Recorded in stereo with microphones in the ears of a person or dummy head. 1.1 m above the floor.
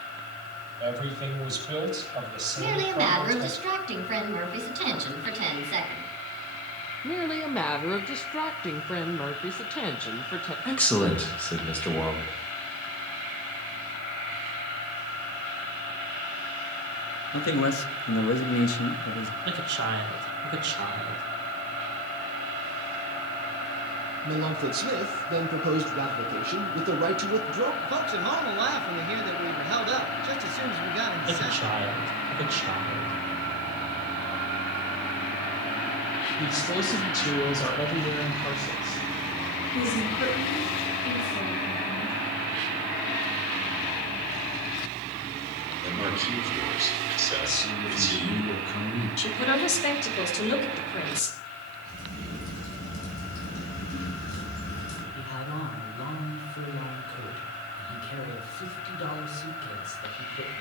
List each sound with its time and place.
0.8 s a man speaking: 20° right (ahead or behind), 6 m
2.6 s a woman speaking: 40° right (ahead or behind), 4 m
7.0 s a woman speaking: 10° left (ahead or behind), 0.6 m
10.7 s a man speaking: 5° left (ahead or behind), 1.5 m
17.3 s a man speaking: 75° left (ahead or behind), 1.4 m
19.4 s a man speaking: 60° right (ahead or behind), 1.6 m
24.2 s a man speaking: 45° right (ahead or behind), 1.0 m
27.8 s a man speaking: 50° right (ahead or behind), 0.9 m
31.3 s a man speaking: 45° right (ahead or behind), 4 m
36.4 s a man speaking: 20° left (ahead or behind), 1.5 m
39.7 s a woman speaking: 75° left (ahead or behind), 3.5 m
45.8 s a man speaking: 15° right (ahead or behind), 5 m
47.4 s a man speaking: 70° left (ahead or behind), 6 m
49.2 s a man speaking: 35° left (ahead or behind), 3 m
51.9 s a crack: 75° left (ahead or behind), 7.5 m
55.1 s a man speaking: 75° left (ahead or behind), 5 m